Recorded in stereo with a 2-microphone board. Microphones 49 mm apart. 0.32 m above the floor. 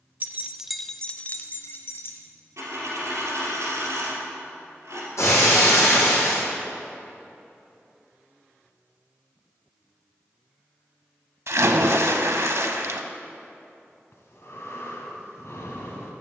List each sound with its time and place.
0.2 s keys jangling: 35° right (ahead or behind), 0.6 m; by 2.2 s 60° left (ahead or behind), 1.2 m
2.6 s a dropped coin: 75° right (ahead or behind), 3 m
5.2 s breaking glass: 80° left, 3.5 m
11.5 s a splash: 70° right (ahead or behind), 0.7 m
14.1 s breathing: 65° left (ahead or behind), 1.5 m